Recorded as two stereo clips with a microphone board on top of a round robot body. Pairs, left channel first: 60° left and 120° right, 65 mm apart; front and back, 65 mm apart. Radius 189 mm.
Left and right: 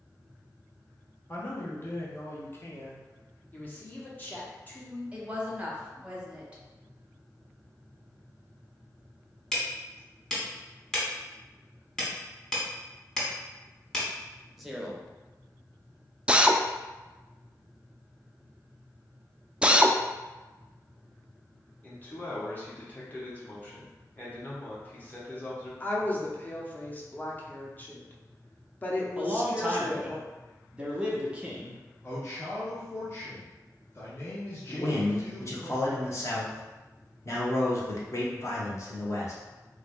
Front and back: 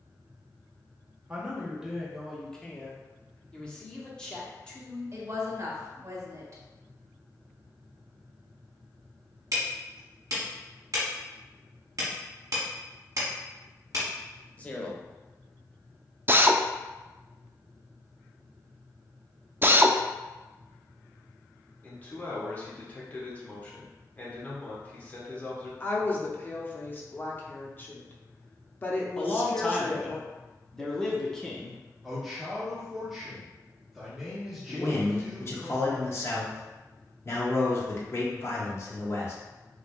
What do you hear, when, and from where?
1.3 s a man speaking: 110° left, 1.5 m; by 3.4 s 25° left, 1.2 m
3.5 s a man speaking: 55° left, 1.4 m
5.1 s a woman speaking: 175° left, 1.4 m
9.5 s hammering: 140° left, 1.1 m
14.6 s a man speaking: 35° right, 0.9 m
16.3 s a drill: straight behind, 0.5 m
21.8 s a man speaking: 30° left, 1.5 m
25.8 s a woman speaking: 20° left, 1.0 m
29.2 s a man speaking: 70° right, 1.3 m
32.0 s a man speaking: 90° left, 1.3 m
34.7 s a man speaking: 35° left, 1.3 m